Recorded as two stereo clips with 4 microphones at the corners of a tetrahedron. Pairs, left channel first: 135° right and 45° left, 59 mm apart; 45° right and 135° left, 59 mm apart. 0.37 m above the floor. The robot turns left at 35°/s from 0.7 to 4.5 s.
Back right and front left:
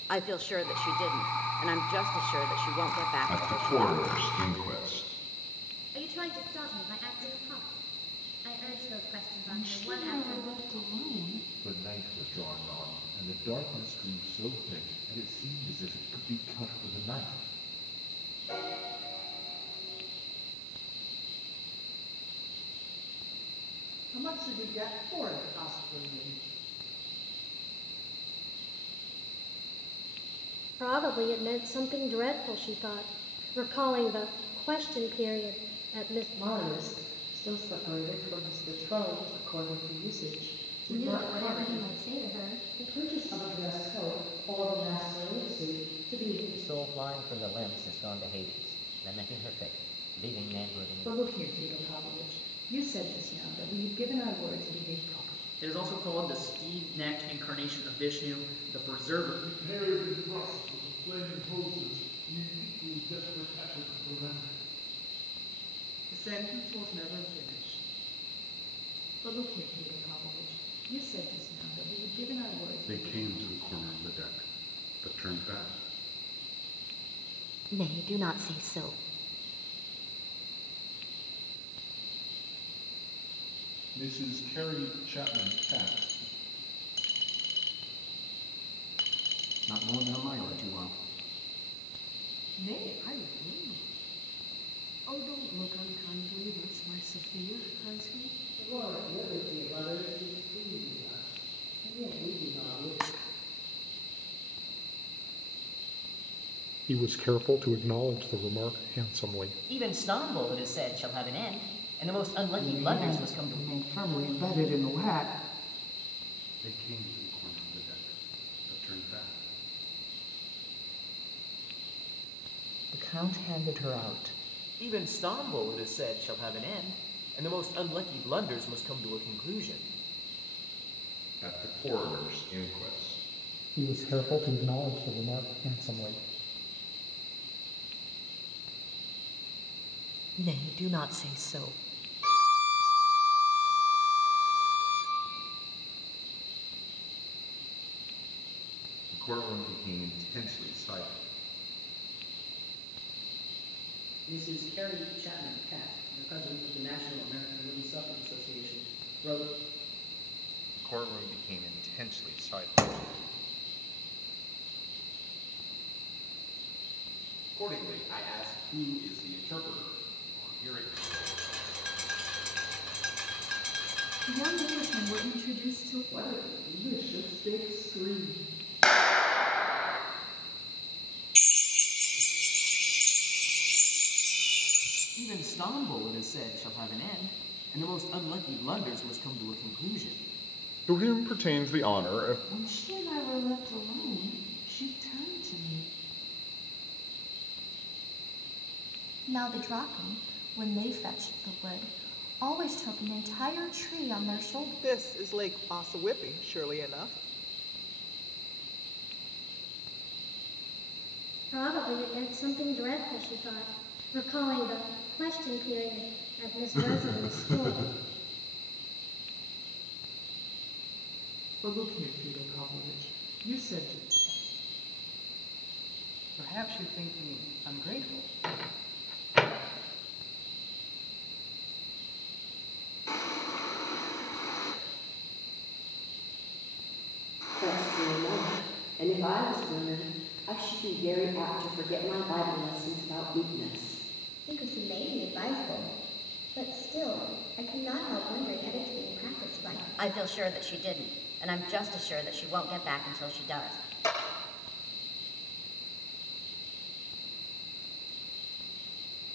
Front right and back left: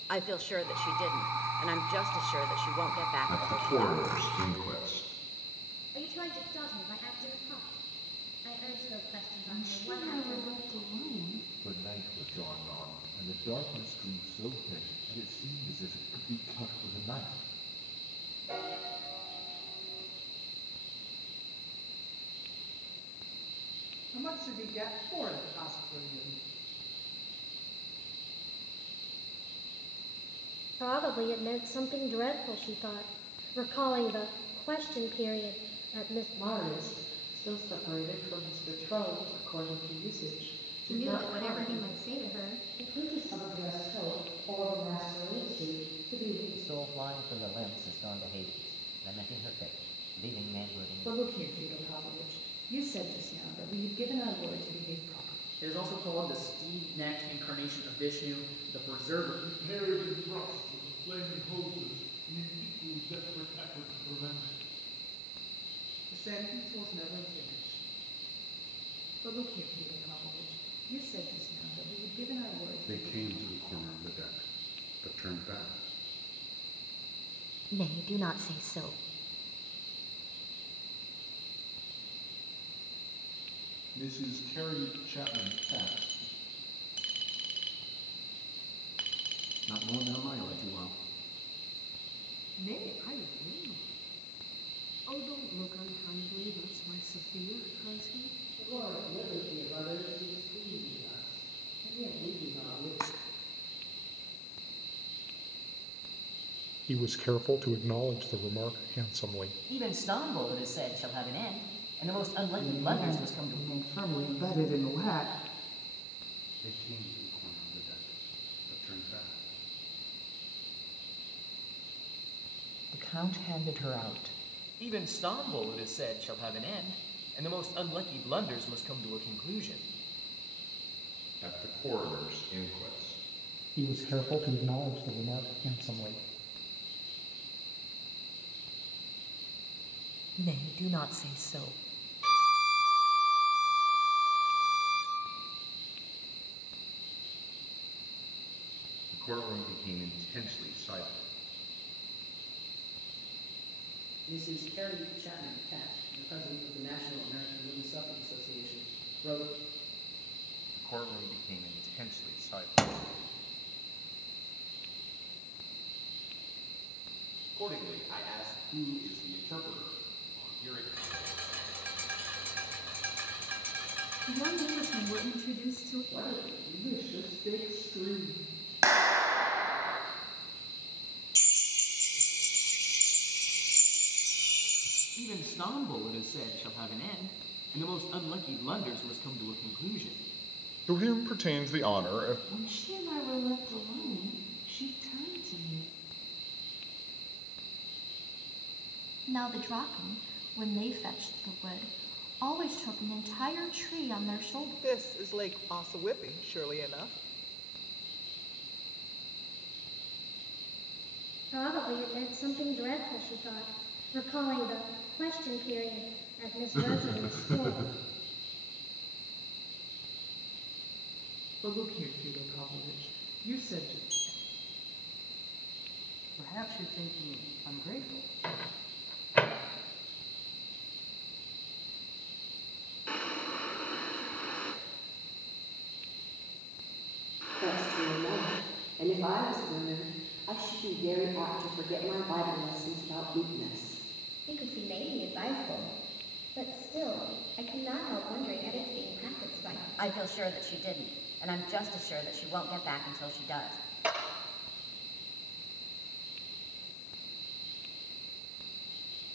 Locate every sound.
0.1 s a woman speaking: 90° right, 0.8 m; by 4.1 s 150° left, 0.8 m
3.3 s a man speaking: 45° right, 3.5 m; by 5.1 s 85° right, 3.5 m
5.9 s a woman speaking: 30° right, 5 m
9.4 s a woman speaking: 65° right, 3 m
11.6 s a man speaking: 60° right, 5 m
18.5 s a piano: 170° right, 5 m
24.1 s a woman speaking: 35° left, 6.5 m
30.8 s a woman speaking: 20° right, 1.0 m
36.4 s a woman speaking: 30° left, 9 m
40.9 s a woman speaking: 45° left, 3.5 m
42.8 s a woman speaking: 125° left, 8 m
46.5 s a man speaking: 145° left, 1.5 m
51.0 s a woman speaking: 95° left, 6 m
55.6 s a man speaking: 125° left, 5 m
59.4 s a man speaking: 70° left, 8 m
66.1 s a woman speaking: 120° left, 5 m
69.2 s a woman speaking: straight behind, 6 m
72.9 s a man speaking: 110° left, 4 m
77.7 s a woman speaking: straight ahead, 1.2 m
84.0 s a man speaking: 75° right, 3 m
85.3 s a clink: 75° left, 1.2 m
89.7 s a man speaking: 55° right, 3 m
92.6 s a woman speaking: 90° right, 3 m
98.6 s a man speaking: 90° left, 9.5 m
103.0 s a drawer: 40° right, 1.2 m
106.9 s a man speaking: 50° left, 0.9 m
109.7 s a man speaking: 115° left, 2.5 m
112.6 s a woman speaking: 65° right, 3 m
116.6 s a man speaking: 30° right, 5 m
122.9 s a woman speaking: 20° left, 1.7 m
124.8 s a man speaking: 70° left, 1.6 m
131.4 s a man speaking: straight behind, 7 m
133.8 s a man speaking: 150° right, 1.7 m
140.4 s a woman speaking: 45° right, 1.3 m
142.2 s a violin: 55° left, 1.7 m
149.1 s a man speaking: 155° right, 4.5 m
154.3 s a man speaking: 95° left, 9 m
160.8 s a man speaking: 40° right, 1.7 m
162.8 s a thud: 40° left, 0.9 m
167.6 s a man speaking: 175° left, 8.5 m
170.9 s a bird: 110° left, 1.6 m
174.3 s a woman speaking: 5° right, 3 m
176.1 s a woman speaking: 90° left, 6.5 m
178.8 s a clap: 150° left, 2.5 m
181.3 s a drill: 50° right, 3 m
185.2 s a man speaking: 105° right, 2.5 m
190.9 s a man speaking: 155° right, 0.9 m
192.5 s a woman speaking: 165° right, 3 m
199.3 s a woman speaking: 70° left, 1.9 m
204.8 s a woman speaking: 5° right, 0.8 m
211.5 s a woman speaking: 100° right, 5.5 m
216.7 s laughter: 105° right, 4 m
221.6 s a woman speaking: 75° left, 4 m
224.1 s a sliding door: 45° left, 1.2 m
226.4 s a man speaking: 25° right, 3 m
228.4 s a microwave: 35° right, 1.0 m
233.1 s a drawer: 110° right, 1.2 m
237.6 s a woman speaking: 175° left, 10 m
244.5 s a woman speaking: 165° right, 7 m
250.0 s a woman speaking: 40° right, 2.5 m
254.0 s a clap: 165° right, 7 m